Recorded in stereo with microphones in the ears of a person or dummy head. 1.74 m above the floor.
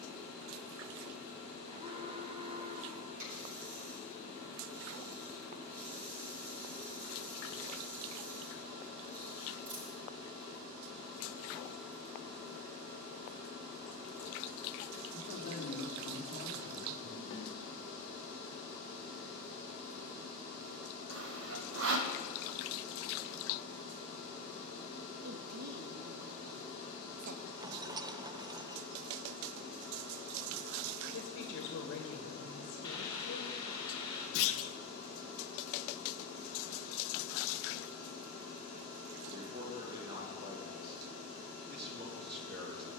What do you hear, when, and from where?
1.7 s an alarm: 30° right (ahead or behind), 1.7 m
3.2 s a running tap: 75° right (ahead or behind), 4.5 m
9.7 s a dropped coin: 80° right, 7 m
15.1 s a man speaking: 45° left (ahead or behind), 4 m
17.3 s a snare drum: 25° left (ahead or behind), 1.7 m
21.1 s sawing: 70° right (ahead or behind), 1.2 m
25.2 s a woman speaking: 50° right (ahead or behind), 0.9 m
27.6 s a rattle: 20° right (ahead or behind), 0.6 m
31.1 s a woman speaking: 65° left (ahead or behind), 2.5 m
32.8 s a hiss: 25° left (ahead or behind), 4.5 m
34.4 s a clunk: 70° left (ahead or behind), 1.0 m
39.2 s a man speaking: 20° right (ahead or behind), 4 m
41.7 s a man speaking: 55° right (ahead or behind), 3.5 m